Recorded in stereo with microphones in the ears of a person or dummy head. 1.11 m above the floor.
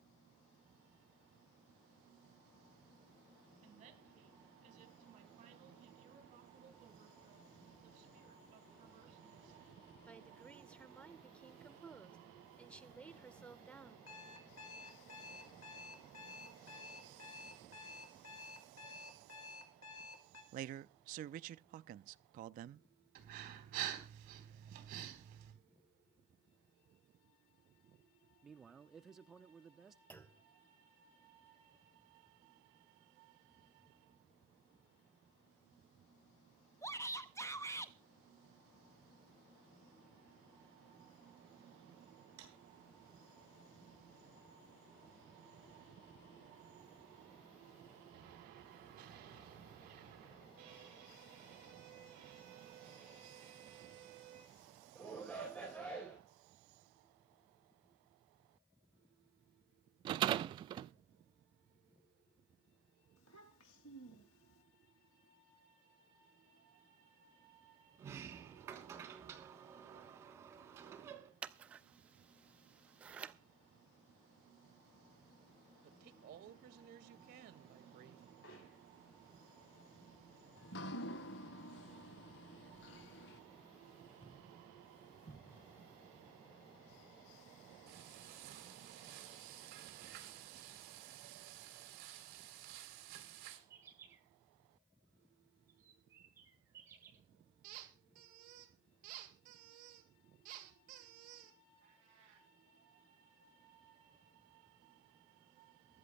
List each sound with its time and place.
3.6 s a woman speaking: 45° right (ahead or behind), 5 m
10.1 s a woman speaking: 10° left (ahead or behind), 1.0 m
14.1 s an alarm clock: 75° left (ahead or behind), 1.9 m
20.5 s a man speaking: 40° right (ahead or behind), 0.6 m
23.1 s breathing: 55° right (ahead or behind), 4 m
28.4 s a man speaking: centre (ahead or behind), 0.6 m
30.1 s a clunk: 10° left (ahead or behind), 0.7 m
36.8 s a shout: 15° left (ahead or behind), 0.7 m
42.4 s a clap: 80° right, 9.5 m
48.1 s an explosion: 60° right (ahead or behind), 4 m
50.6 s a violin: 55° right (ahead or behind), 8 m
55.0 s a shout: 5° left (ahead or behind), 3.5 m
60.0 s a rattle: 30° right (ahead or behind), 0.5 m
63.2 s a child speaking: 75° left (ahead or behind), 1.6 m
68.0 s a sliding door: 20° right (ahead or behind), 3 m
71.4 s scissors: 10° right (ahead or behind), 0.7 m
75.8 s a woman speaking: 50° right (ahead or behind), 1.7 m
78.4 s hammering: 75° left (ahead or behind), 3.5 m
80.6 s dripping: 55° left (ahead or behind), 0.7 m
84.2 s a thud: 30° left (ahead or behind), 1.3 m
87.9 s frying: 60° right (ahead or behind), 3 m
93.7 s a bird: 20° right (ahead or behind), 5 m
97.6 s a squeak: 50° right (ahead or behind), 2.5 m
101.8 s a cat meowing: 60° right (ahead or behind), 8.5 m